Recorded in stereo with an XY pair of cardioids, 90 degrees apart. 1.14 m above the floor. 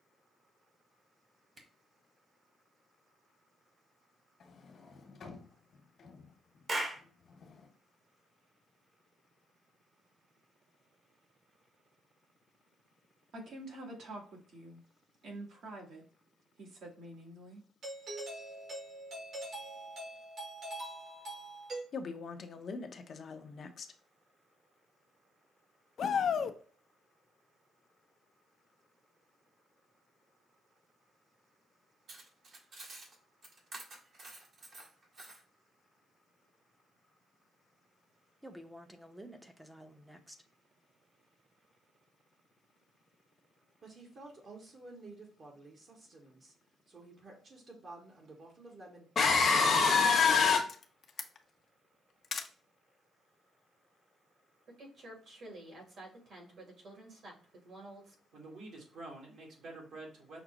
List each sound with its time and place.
1.6 s a camera shutter: 35° right, 1.5 m
4.4 s a sliding door: 60° left, 1.3 m
6.7 s a clap: 30° right, 1.1 m
13.3 s a woman speaking: 70° right, 1.7 m
17.8 s a doorbell: 65° right, 2.0 m
21.9 s a woman speaking: 55° left, 0.7 m
26.0 s a shout: 60° left, 0.6 m
32.1 s cutlery clinking: 60° right, 1.6 m
38.4 s a woman speaking: 5° right, 0.7 m
43.8 s a woman speaking: 50° right, 1.4 m
49.1 s a scream: 50° left, 1.0 m
50.7 s a camera shutter: 50° left, 0.6 m
54.7 s a woman speaking: 60° right, 2.5 m
58.3 s a man speaking: 65° right, 2.0 m